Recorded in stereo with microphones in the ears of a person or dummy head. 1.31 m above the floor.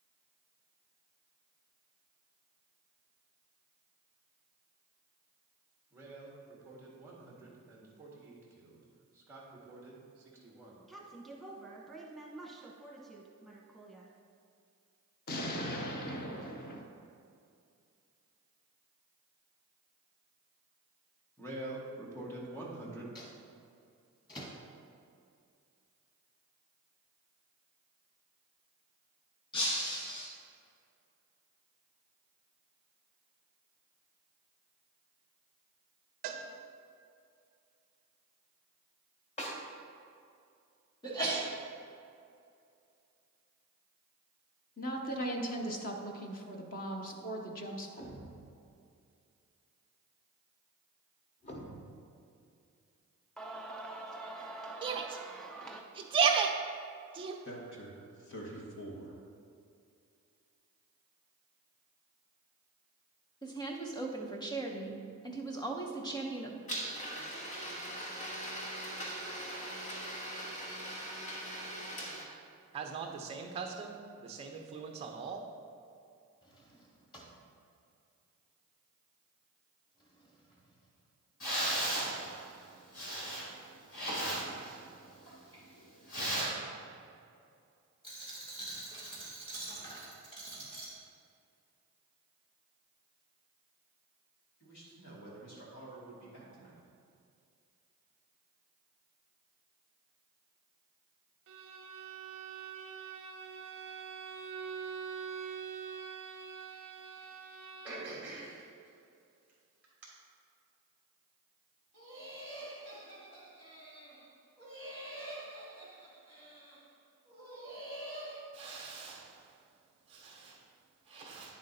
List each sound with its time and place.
5.9 s a man speaking: 10° right (ahead or behind), 1.8 m
10.9 s a woman speaking: centre (ahead or behind), 0.9 m
15.3 s an explosion: 45° left (ahead or behind), 0.8 m
21.4 s a man speaking: 15° left (ahead or behind), 1.4 m
23.1 s a microwave: 20° left (ahead or behind), 1.4 m
29.5 s breaking glass: 25° left (ahead or behind), 2.5 m
36.2 s a cowbell: 40° right (ahead or behind), 0.8 m
39.4 s a snare drum: 40° left (ahead or behind), 2 m
41.0 s a sneeze: 25° left (ahead or behind), 2 m
44.8 s a woman speaking: 45° left (ahead or behind), 0.7 m
48.0 s a thud: 40° left (ahead or behind), 1.2 m
53.4 s singing: 5° left (ahead or behind), 0.5 m
54.8 s a shout: 25° right (ahead or behind), 0.7 m
57.5 s a man speaking: 65° left (ahead or behind), 1.5 m
63.4 s a woman speaking: 25° left (ahead or behind), 0.8 m
66.7 s a blender: 45° left (ahead or behind), 1.1 m
72.7 s a man speaking: 30° right (ahead or behind), 0.8 m
76.4 s a drawer: 25° left (ahead or behind), 1.6 m
81.4 s a whoosh: 80° left, 3 m
88.0 s a dropped coin: 35° left (ahead or behind), 2.5 m
94.6 s a man speaking: 80° left, 2.5 m
101.5 s a violin: 60° right (ahead or behind), 0.7 m
107.8 s throat clearing: 5° right (ahead or behind), 2.5 m
111.9 s laughter: 30° left (ahead or behind), 2.5 m
118.5 s a whoosh: 25° right (ahead or behind), 1.5 m